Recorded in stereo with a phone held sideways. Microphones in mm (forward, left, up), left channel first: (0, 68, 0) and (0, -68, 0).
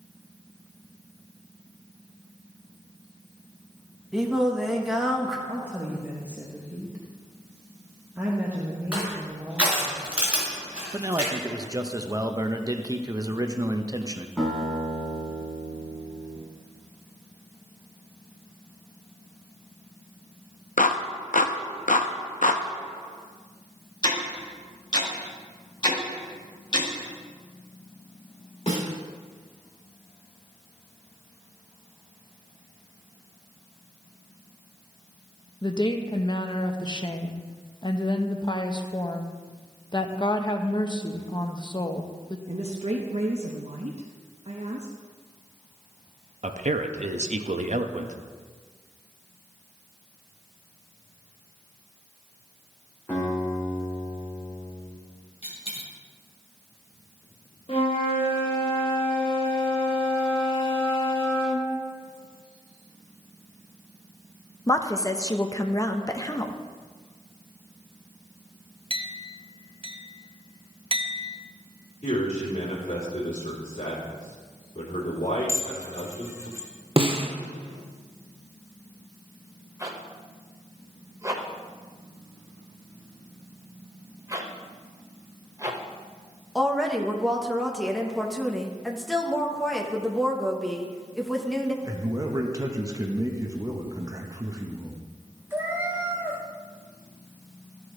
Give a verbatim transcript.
People think, oh, I'll tell you that it's at the feet. I imagine the meeting all. But now I think it was just as well Bernard did keep to his original intention. The date and manner of the shame, and then the pious form, that God have mercy on the soul. In the straight rays of light, I asked. A parrot is equally eloquent. Martha says she will come round, but how? Here she manifested a certain sadness, but her delight at nothing. Already were Gualterotti and Importuni, and still more quiet would the Borgo be, if with new... Na- and whoever it touches can make his will a contractual funeral.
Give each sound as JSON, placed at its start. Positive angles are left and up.
{"t": 4.1, "sound": "singing", "side_deg": -5, "distance_m": 0.9}
{"t": 5.5, "sound": "a woman speaking", "side_deg": -15, "distance_m": 1.0}
{"t": 8.9, "sound": "crushing", "side_deg": -10, "distance_m": 4.0}
{"t": 10.9, "sound": "a man speaking", "side_deg": -25, "distance_m": 0.6}
{"t": 14.4, "sound": "a guitar", "side_deg": 0, "distance_m": 3.0}
{"t": 20.8, "sound": "a clap", "side_deg": 75, "distance_m": 0.6}
{"t": 24.0, "sound": "ticking", "side_deg": 35, "distance_m": 1.9}
{"t": 28.7, "sound": "a snare drum", "side_deg": 45, "distance_m": 1.9}
{"t": 35.6, "sound": "a woman speaking", "side_deg": 35, "distance_m": 0.6}
{"t": 42.5, "sound": "a woman speaking", "side_deg": -50, "distance_m": 0.8}
{"t": 46.4, "sound": "a man speaking", "side_deg": -60, "distance_m": 0.7}
{"t": 53.1, "sound": "a guitar", "side_deg": 15, "distance_m": 3.0}
{"t": 55.4, "sound": "a dropped coin", "side_deg": 50, "distance_m": 2.5}
{"t": 57.7, "sound": "a flute", "side_deg": 40, "distance_m": 1.1}
{"t": 64.7, "sound": "a woman speaking", "side_deg": 25, "distance_m": 0.6}
{"t": 68.9, "sound": "a clink", "side_deg": -45, "distance_m": 0.6}
{"t": 72.0, "sound": "a man speaking", "side_deg": 75, "distance_m": 2.5}
{"t": 75.5, "sound": "dishes clattering", "side_deg": -25, "distance_m": 1.4}
{"t": 77.0, "sound": "a snare drum", "side_deg": -40, "distance_m": 0.8}
{"t": 79.8, "sound": "a zipper", "side_deg": -25, "distance_m": 0.9}
{"t": 86.5, "sound": "a woman speaking", "side_deg": 0, "distance_m": 0.9}
{"t": 91.8, "sound": "a man speaking", "side_deg": -25, "distance_m": 0.9}
{"t": 95.5, "sound": "a cat meowing", "side_deg": -15, "distance_m": 1.1}